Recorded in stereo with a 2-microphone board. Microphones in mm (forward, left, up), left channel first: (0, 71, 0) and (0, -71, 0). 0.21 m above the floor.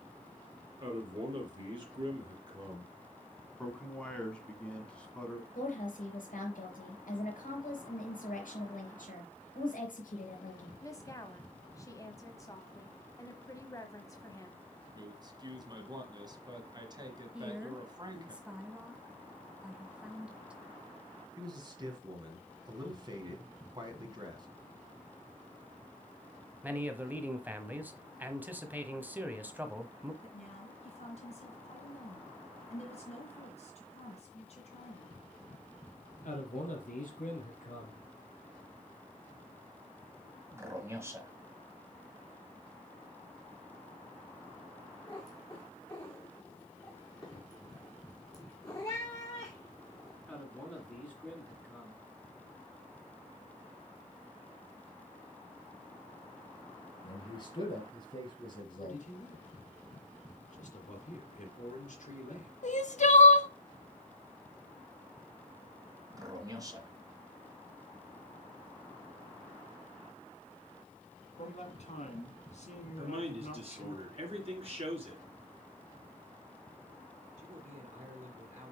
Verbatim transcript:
Out of one of these, Grim had come. Broken wires began to sputter. Lord Hussey was found guilty as an accomplice in the insurrection of Lincolnshire and was executed at Lincoln. Miss Gowan, she answered softly, in a pretty reverence for him. You excuse my bluntness, but I take it Here, that you're a Franklin. Spy Rock, I have found it. He was a stiff woman, a little faded, quietly dressed. Many of the leading families, anticipating serious trouble, but now he found himself quite alone, and there was no voice to promise future triumph. Out of one of these, Grim had come. Roñosa. Out of one of these, Grim had come. When he stood up, his face was exalted. Did he live? Just above here, in Orange Tree Lane. You stole! Roñosa. From that time, seeing your mind is disordered. Sure. Everything shows it. Do you obey in Ireland without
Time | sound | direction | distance
0.8 | a man speaking | 35° right (ahead or behind) | 3 m
3.6 | a man speaking | 10° left (ahead or behind) | 2 m
5.5 | a woman speaking | 70° left (ahead or behind) | 4.5 m
10.8 | a woman speaking | 25° left (ahead or behind) | 1.0 m
14.9 | a man speaking | 30° right (ahead or behind) | 1.6 m
17.3 | a woman speaking | 10° right (ahead or behind) | 1.5 m
21.4 | a man speaking | 30° right (ahead or behind) | 2.0 m
26.6 | a man speaking | 15° right (ahead or behind) | 1.0 m
30.2 | a woman speaking | 50° left (ahead or behind) | 3.5 m
36.2 | a man speaking | 70° left (ahead or behind) | 3.5 m
40.5 | a man speaking | 20° right (ahead or behind) | 1.7 m
45.1 | a cat meowing | 25° left (ahead or behind) | 2 m
50.3 | a man speaking | 10° left (ahead or behind) | 2 m
57.0 | a man speaking | 35° left (ahead or behind) | 3.5 m
58.8 | a man speaking | 65° left (ahead or behind) | 2.5 m
62.6 | crying | 60° left (ahead or behind) | 0.6 m
66.1 | a man speaking | 25° right (ahead or behind) | 2 m
71.4 | a man speaking | 55° left (ahead or behind) | 2.5 m
73.0 | a man speaking | 45° right (ahead or behind) | 3.5 m
77.4 | a man speaking | 55° right (ahead or behind) | 3.5 m